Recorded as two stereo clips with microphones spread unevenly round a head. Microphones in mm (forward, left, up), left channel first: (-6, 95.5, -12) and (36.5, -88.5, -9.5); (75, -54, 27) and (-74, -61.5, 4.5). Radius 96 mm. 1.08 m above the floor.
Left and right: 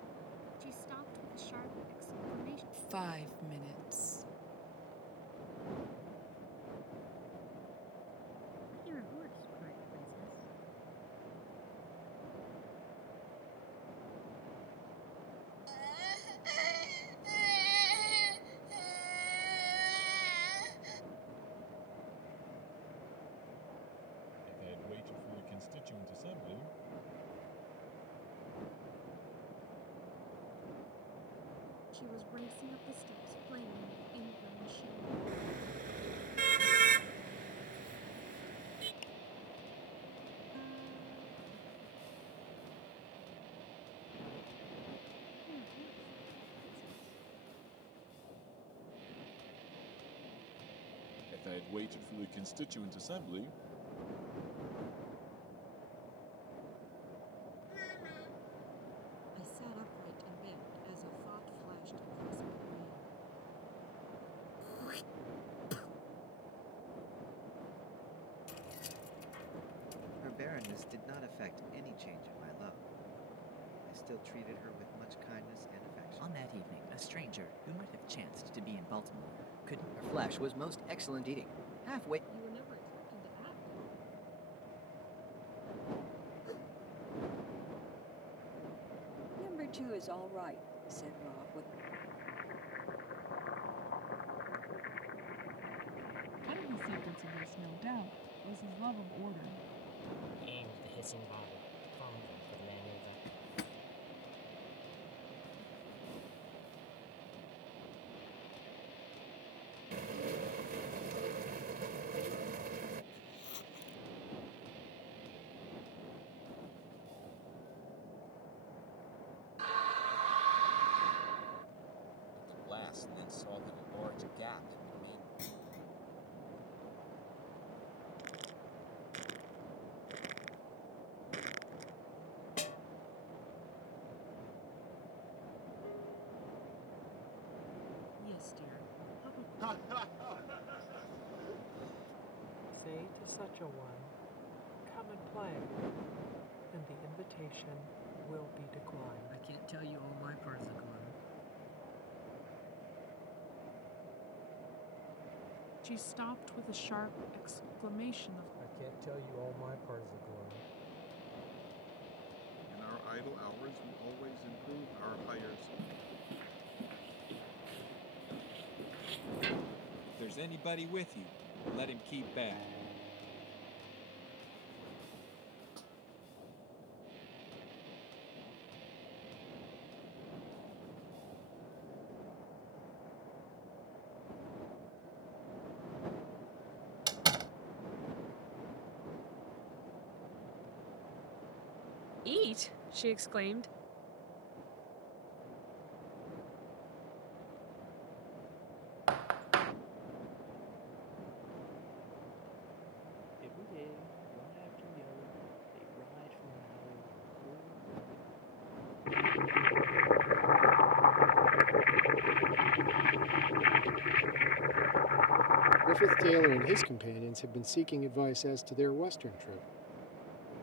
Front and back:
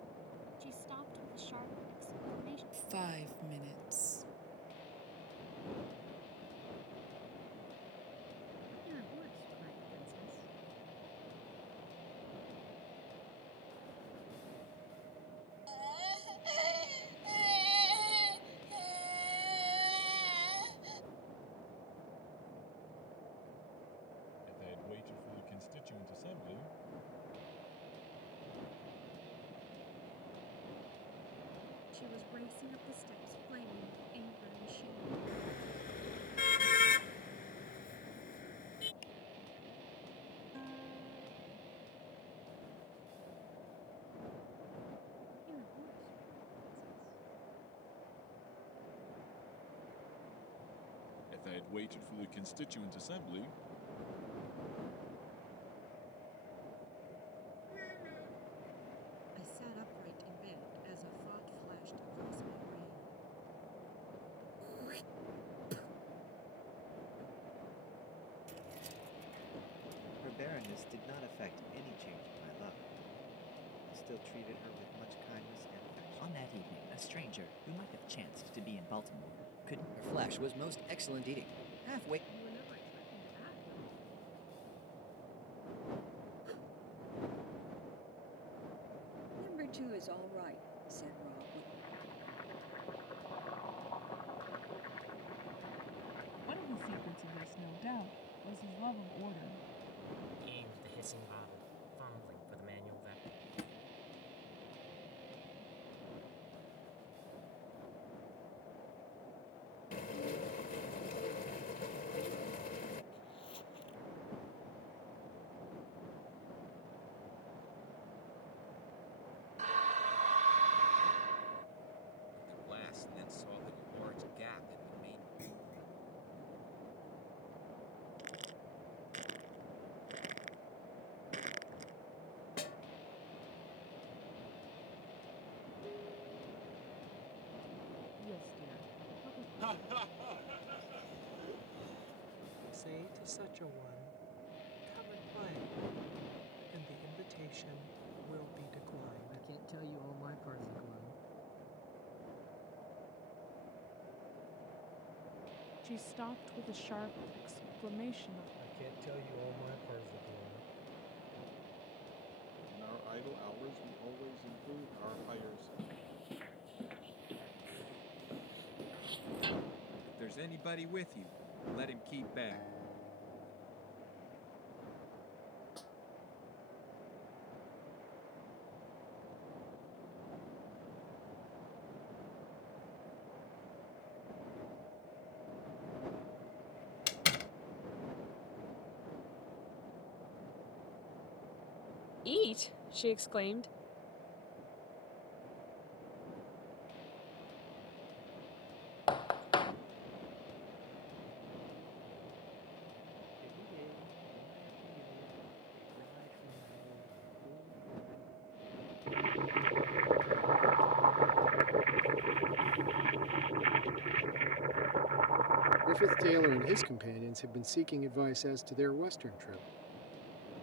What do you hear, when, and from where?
0.6 s a woman speaking: 125° right
2.7 s a woman speaking: 165° right
8.7 s a woman speaking: 175° right
15.7 s a baby crying: 120° right
24.5 s a man speaking: 25° right
31.9 s a woman speaking: 145° right
35.3 s a car horn: 30° right
39.0 s ticking: 50° left
40.5 s a guitar: 100° right
45.3 s a woman speaking: 145° left
51.3 s a man speaking: 5° right
57.7 s a child speaking: 85° left
59.4 s a woman speaking: 145° right
64.6 s throat clearing: 130° left
68.5 s keys jangling: 125° left
70.2 s a man speaking: 40° right
76.2 s a man speaking: 35° right
80.0 s a man speaking: 160° right
82.3 s a woman speaking: 10° right
86.5 s a whoosh: straight behind
89.4 s a woman speaking: 165° right
91.7 s boiling: 75° left
96.5 s a woman speaking: 30° right
100.4 s a man speaking: 165° left
103.2 s a drawer: 65° left
109.9 s dishes clattering: 30° right
113.1 s a zipper: 70° left
119.6 s a scream: 135° right
122.4 s a man speaking: 35° left
125.4 s a clunk: 80° left
128.2 s a crack: 135° right
132.6 s a snare drum: 50° left
135.8 s a piano: 100° left
138.2 s a woman speaking: 85° left
139.6 s laughter: 145° right
142.7 s a woman speaking: 175° right
149.3 s a man speaking: 75° left
155.8 s a woman speaking: 95° left
158.6 s a man speaking: 150° right
162.7 s a man speaking: 135° left
165.8 s footsteps: 80° right; by 169.6 s 120° right
170.1 s a man speaking: 45° left
172.5 s a guitar: 25° right
175.8 s a snare drum: 85° right
187.1 s a door slam: 5° right
192.2 s a woman speaking: 55° right
199.1 s knocking: 60° right
203.4 s a man speaking: 165° right
209.1 s boiling: 130° left
215.9 s a man speaking: 160° left